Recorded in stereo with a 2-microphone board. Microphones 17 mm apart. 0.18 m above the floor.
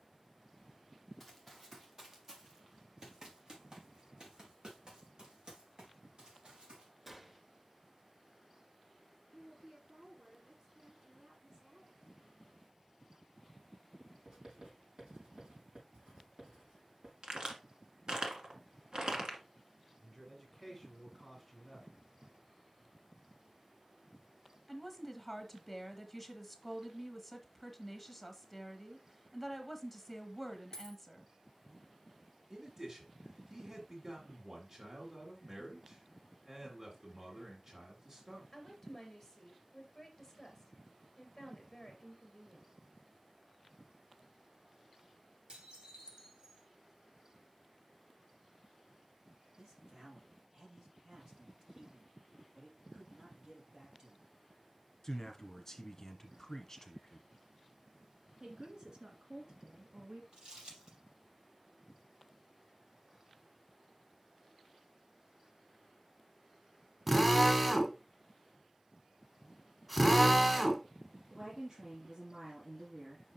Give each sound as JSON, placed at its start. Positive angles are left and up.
{"t": 1.2, "sound": "running footsteps", "side_deg": 0, "distance_m": 1.8}
{"t": 7.1, "sound": "a gunshot", "side_deg": -20, "distance_m": 1.0}
{"t": 9.3, "sound": "a woman speaking", "side_deg": -30, "distance_m": 5.5}
{"t": 14.2, "sound": "writing", "side_deg": -60, "distance_m": 4.5}
{"t": 17.2, "sound": "a crack", "side_deg": -50, "distance_m": 1.5}
{"t": 20.0, "sound": "a man speaking", "side_deg": 10, "distance_m": 1.7}
{"t": 24.7, "sound": "a woman speaking", "side_deg": -5, "distance_m": 1.4}
{"t": 30.7, "sound": "a dropped coin", "side_deg": 45, "distance_m": 1.5}
{"t": 32.5, "sound": "a man speaking", "side_deg": -30, "distance_m": 1.7}
{"t": 38.5, "sound": "a woman speaking", "side_deg": 15, "distance_m": 3.0}
{"t": 45.5, "sound": "dishes clattering", "side_deg": -75, "distance_m": 5.0}
{"t": 49.6, "sound": "a man speaking", "side_deg": -35, "distance_m": 4.5}
{"t": 55.0, "sound": "a man speaking", "side_deg": 25, "distance_m": 1.3}
{"t": 58.4, "sound": "a woman speaking", "side_deg": -55, "distance_m": 1.7}
{"t": 60.3, "sound": "crumpling", "side_deg": -50, "distance_m": 5.0}
{"t": 67.1, "sound": "a drill", "side_deg": -10, "distance_m": 1.8}
{"t": 71.3, "sound": "a woman speaking", "side_deg": -35, "distance_m": 2.0}